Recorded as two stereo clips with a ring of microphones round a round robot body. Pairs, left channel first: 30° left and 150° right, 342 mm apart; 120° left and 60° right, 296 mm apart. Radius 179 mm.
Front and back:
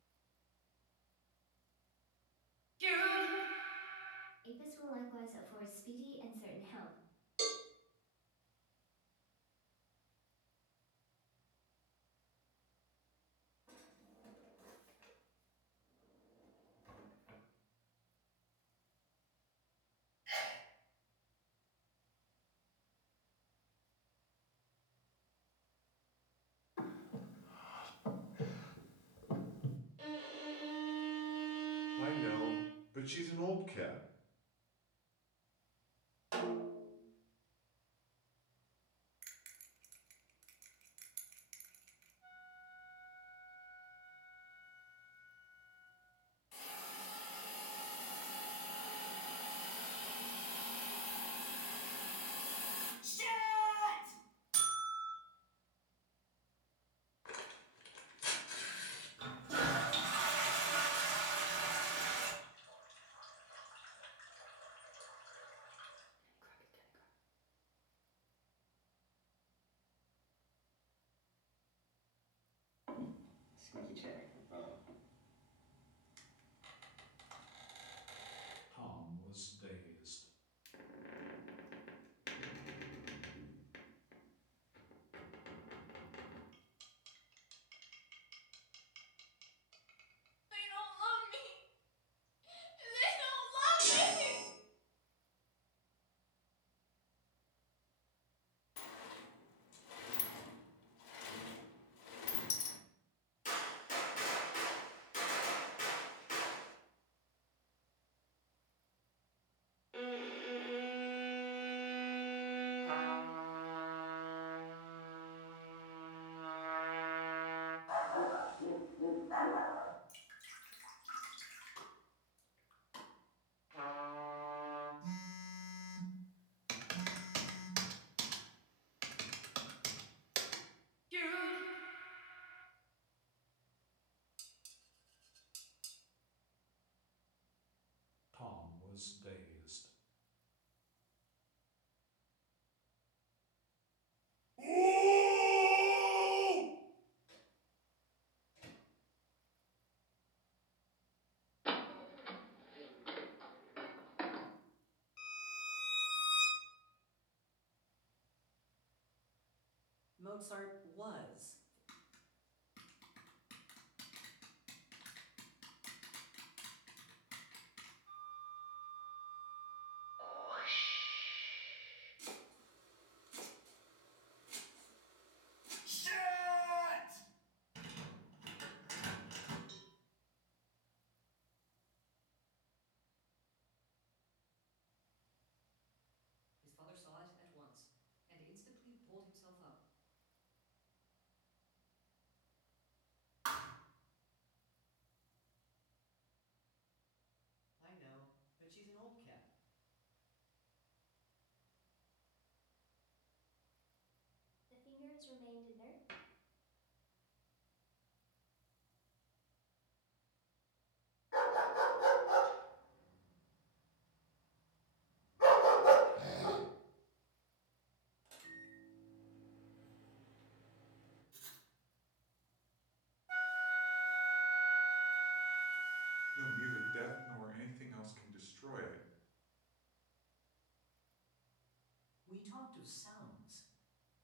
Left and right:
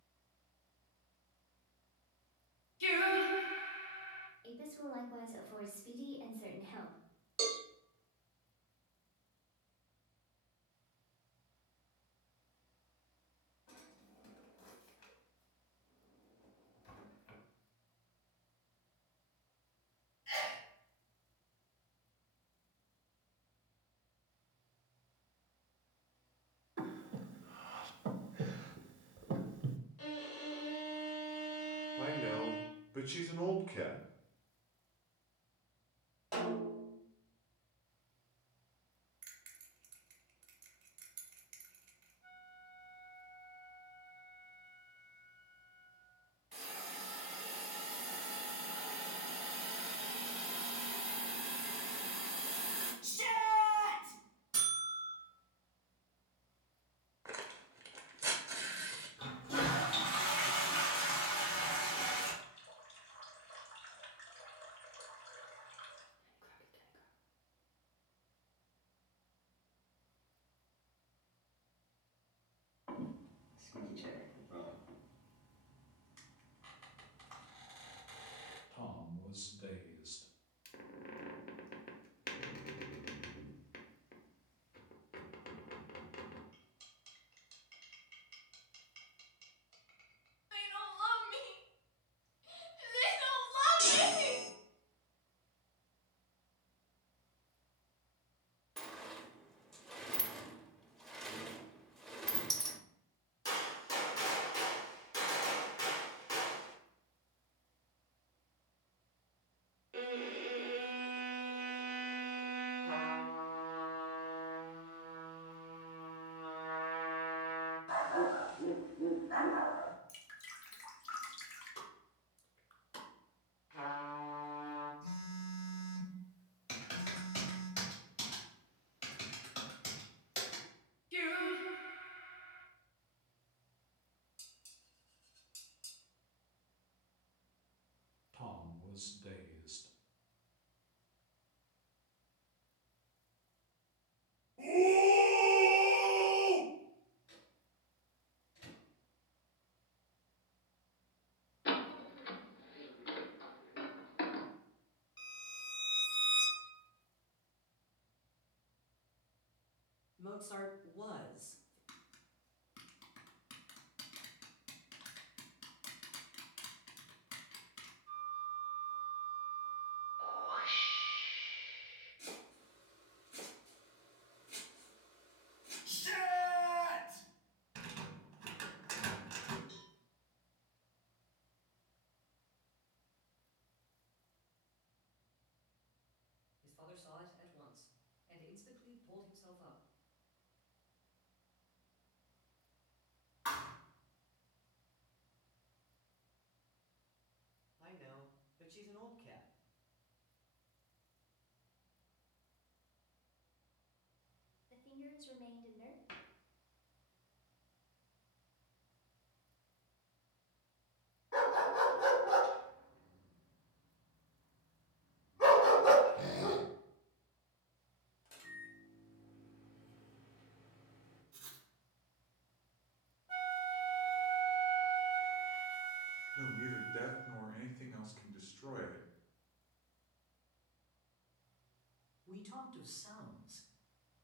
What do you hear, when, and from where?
2.8 s singing: 155° left, 1.2 m
4.4 s a woman speaking: 50° left, 1.8 m
7.4 s a cowbell: 95° right, 1.0 m
13.7 s a drawer: 125° left, 0.9 m
20.3 s a sneeze: 150° left, 1.6 m
26.8 s breathing: 5° right, 0.5 m
30.0 s a violin: 145° left, 1.1 m
32.0 s a man speaking: 45° left, 1.2 m
36.3 s a snare drum: 150° right, 2 m
39.2 s a bell: 105° right, 0.6 m
42.2 s a flute: straight behind, 1.8 m
46.5 s a hiss: 25° left, 1.7 m
53.0 s a shout: 55° left, 1.1 m
54.5 s a buzzer: 140° right, 1.2 m
57.2 s tearing paper: 20° left, 0.9 m
59.2 s a toilet flushing: straight behind, 1.1 m
62.4 s a running tap: 65° left, 1.6 m
66.2 s whispering: 145° left, 0.9 m
72.9 s a squeak: 160° right, 1.9 m
78.7 s a man speaking: 70° left, 1.8 m
80.7 s a squeak: 75° left, 0.7 m
86.5 s cutlery clinking: 120° right, 0.9 m
90.5 s crying: 105° left, 1.1 m
93.8 s a chime: 155° left, 1.8 m
98.8 s a sliding door: 30° left, 0.5 m
103.5 s a gunshot: 60° left, 1.4 m
109.9 s a violin: 55° right, 0.6 m
112.8 s a trumpet: 130° right, 0.5 m
117.9 s a dog barking: 60° left, 1.0 m
120.1 s dripping: 100° left, 1.0 m
121.8 s a pop: 50° left, 1.7 m
123.7 s a trumpet: 150° left, 1.3 m
125.0 s a phone buzzing: 80° left, 1.5 m
126.7 s typing on a keyboard: 170° right, 0.7 m
131.1 s singing: 120° left, 1.0 m
134.4 s dishes clattering: 165° right, 0.6 m
138.3 s a man speaking: 75° right, 0.9 m
144.6 s a scream: 165° right, 1.6 m
147.3 s a microwave: 80° left, 2 m
151.7 s a door slam: 115° left, 0.6 m
155.2 s a violin: 70° left, 0.8 m
160.2 s a man speaking: 160° left, 0.8 m
161.9 s tapping: 95° left, 0.9 m
168.1 s a flute: 105° right, 0.8 m
170.2 s a whoosh: 125° left, 1.1 m
172.2 s chopping: straight behind, 1.4 m
175.8 s a shout: 90° left, 2.0 m
177.8 s a rattle: 80° right, 0.6 m
179.7 s a cowbell: 170° right, 1.1 m
186.6 s a man speaking: 150° right, 1.8 m
193.4 s a thud: straight behind, 1.0 m
197.8 s a man speaking: 25° left, 1.9 m
204.7 s a woman speaking: 95° left, 0.9 m
206.1 s a cupboard door: 150° left, 0.8 m
211.3 s a dog barking: 85° left, 1.9 m
216.2 s a squeak: 135° left, 1.5 m
218.2 s a microwave: 155° left, 1.0 m
221.3 s writing: 95° right, 0.9 m
223.3 s a flute: 125° right, 0.7 m
226.3 s a man speaking: 170° right, 1.0 m
232.3 s a man speaking: 35° left, 2.0 m